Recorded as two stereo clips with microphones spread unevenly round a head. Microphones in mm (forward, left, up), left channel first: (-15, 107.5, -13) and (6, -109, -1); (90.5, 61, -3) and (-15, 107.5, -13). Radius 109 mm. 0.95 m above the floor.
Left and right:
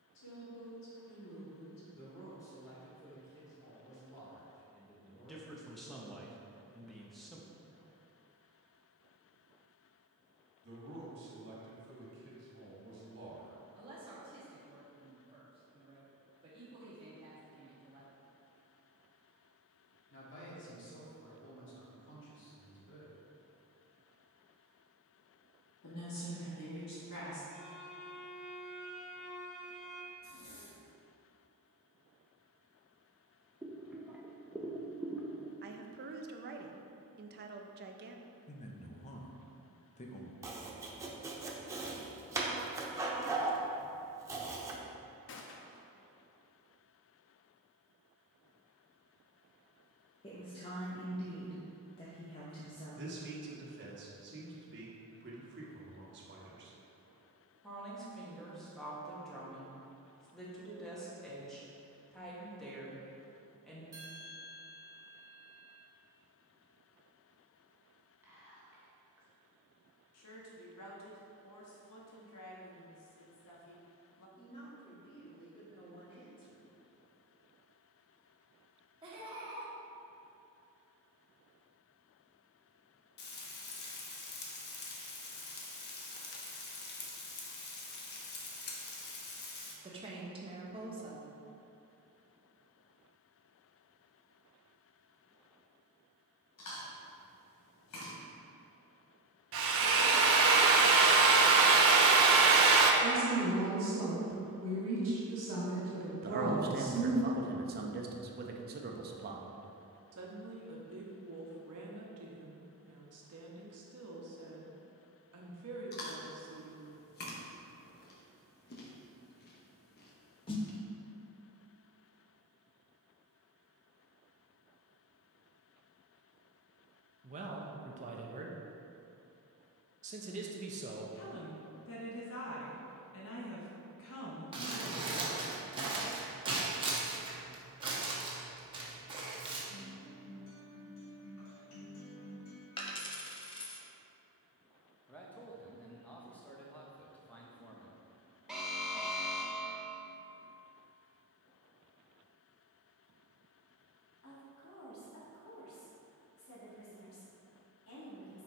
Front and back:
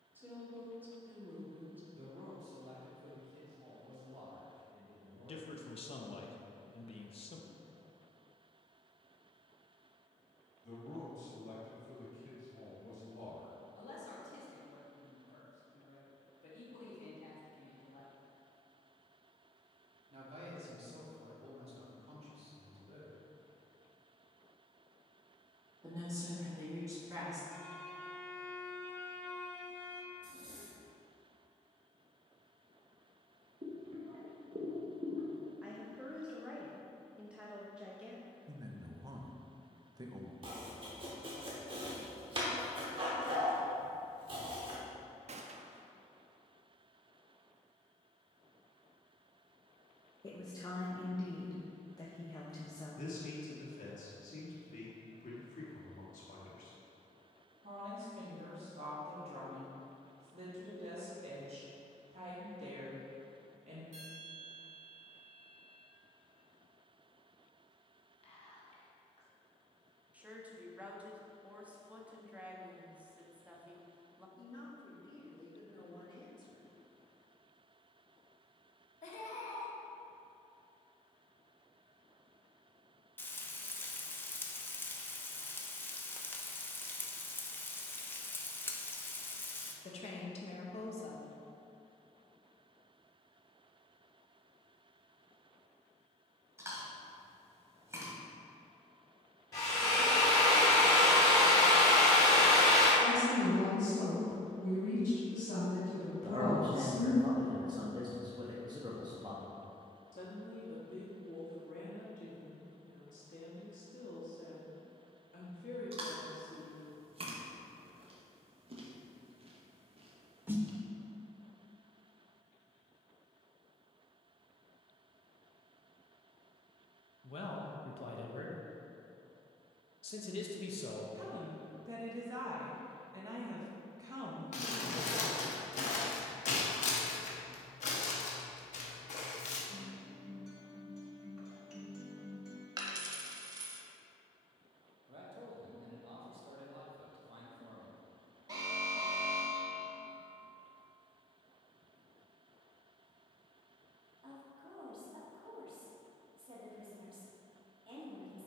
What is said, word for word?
Different from sunlight and being simple. The room selected for the kids' hall was large. A less artistic work than the first, but equally fantastic and intellectual. Now Baez himself were almost unconscious in his bed. But no sooner had they reached the grass It was time, indeed, that he helped himself. This means of defense seems to be pretty frequent among spiders. Harling's fingers stopped the drumming, slid to the desk edge, tightened there, and... Sure to be routed, horsefoot and dragons, said Stuffy. He knocked repeatedly, but no one answered. The train to Mariposa. Passing along slope, we reached the summit of the Pearl Stand followed in some distance with a considerable supply. Suddenly the big wolf ran up to him and, standing still, said, "I'm very glad to see you." Well, replied Edward, since it is to be so, tell him that it is I, and I have come. Rat told him, and then off he started Hotfoot to find Foreman. Of course, of course, said the prisoners. Anyone can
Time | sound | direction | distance
0.1 | a woman speaking | 85° left | 2 m
1.9 | a man speaking | 170° left | 2.5 m
5.2 | a man speaking | 10° left | 0.7 m
10.6 | a man speaking | 40° right | 2.0 m
13.8 | a woman speaking | 15° right | 1.9 m
20.1 | a man speaking | 130° left | 1.8 m
25.8 | a woman speaking | 95° left | 2 m
27.5 | a violin | 45° left | 1.2 m
30.1 | a zipper | 115° left | 2 m
33.6 | boiling | 170° right | 0.6 m
35.6 | a woman speaking | 125° right | 0.6 m
38.5 | a man speaking | 130° left | 0.6 m
40.4 | chopping | 155° right | 0.7 m
45.3 | a gunshot | 130° left | 0.5 m
50.2 | a woman speaking | 35° left | 0.8 m
52.9 | a man speaking | 40° right | 1.5 m
57.6 | a woman speaking | straight behind | 1.6 m
63.9 | a bell | 160° right | 2 m
68.2 | whispering | 5° right | 1.1 m
70.1 | a woman speaking | 80° left | 1.2 m
74.4 | a woman speaking | 30° left | 1.8 m
79.0 | laughter | 15° right | 1.7 m
83.2 | frying | 50° left | 0.9 m
89.8 | a woman speaking | 20° right | 1.0 m
96.6 | chewing | 90° left | 2 m
99.5 | a drill | 90° right | 0.8 m
103.0 | a woman speaking | 50° right | 1.7 m
106.2 | a man speaking | 135° right | 0.8 m
110.1 | a woman speaking | 65° right | 1.2 m
115.9 | chewing | 135° left | 0.8 m
120.5 | a snare drum | 110° left | 0.6 m
127.2 | a man speaking | 35° right | 0.8 m
131.2 | a woman speaking | 105° left | 1.0 m
134.5 | crumpling | 15° right | 1.1 m
139.7 | a guitar | 75° left | 2 m
142.8 | a dropped coin | 145° left | 0.8 m
145.1 | a man speaking | 175° left | 1.0 m
148.5 | an alarm | 175° right | 0.8 m
154.2 | a woman speaking | 115° left | 2 m